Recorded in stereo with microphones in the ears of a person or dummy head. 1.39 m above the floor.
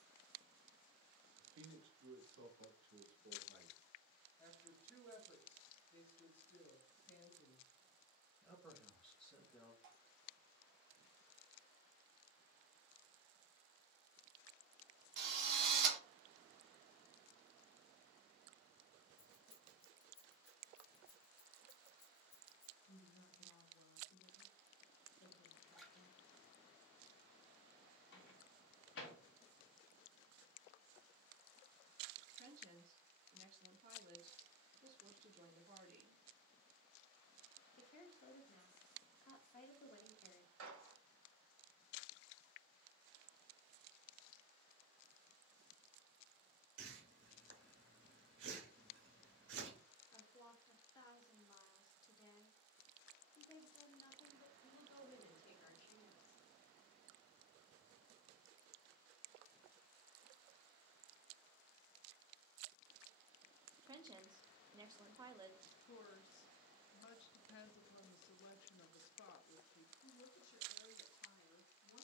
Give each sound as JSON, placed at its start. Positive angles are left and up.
{"t": 1.4, "sound": "a man speaking", "side_deg": -65, "distance_m": 0.6}
{"t": 4.4, "sound": "a woman speaking", "side_deg": 10, "distance_m": 1.9}
{"t": 8.4, "sound": "a man speaking", "side_deg": -5, "distance_m": 1.4}
{"t": 9.8, "sound": "dripping", "side_deg": -65, "distance_m": 1.3}
{"t": 15.2, "sound": "a drill", "side_deg": -60, "distance_m": 1.1}
{"t": 19.2, "sound": "keys jangling", "side_deg": 25, "distance_m": 0.7}
{"t": 22.9, "sound": "a woman speaking", "side_deg": 80, "distance_m": 0.9}
{"t": 25.7, "sound": "a splash", "side_deg": 0, "distance_m": 0.6}
{"t": 28.1, "sound": "a microwave", "side_deg": 70, "distance_m": 1.1}
{"t": 32.4, "sound": "a woman speaking", "side_deg": -45, "distance_m": 2.0}
{"t": 37.8, "sound": "a woman speaking", "side_deg": 45, "distance_m": 0.6}
{"t": 40.6, "sound": "a gunshot", "side_deg": -80, "distance_m": 2.0}
{"t": 46.8, "sound": "a whoosh", "side_deg": -75, "distance_m": 1.2}
{"t": 50.1, "sound": "a woman speaking", "side_deg": 25, "distance_m": 0.9}
{"t": 54.6, "sound": "a woman speaking", "side_deg": 75, "distance_m": 1.4}
{"t": 63.9, "sound": "a woman speaking", "side_deg": -20, "distance_m": 0.5}
{"t": 65.7, "sound": "a woman speaking", "side_deg": 60, "distance_m": 0.5}
{"t": 70.0, "sound": "a woman speaking", "side_deg": 70, "distance_m": 0.8}